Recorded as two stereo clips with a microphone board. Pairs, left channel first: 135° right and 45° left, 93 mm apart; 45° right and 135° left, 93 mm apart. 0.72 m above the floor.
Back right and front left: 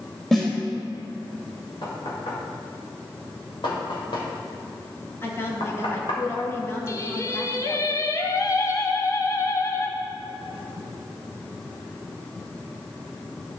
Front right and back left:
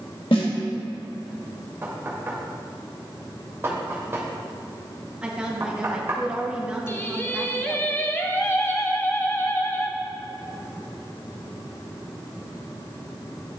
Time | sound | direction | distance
0.3 | a snare drum | 50° right | 2.0 m
1.8 | knocking | 160° right | 1.9 m
5.2 | a woman speaking | 155° right | 1.0 m
6.9 | singing | 100° right | 0.7 m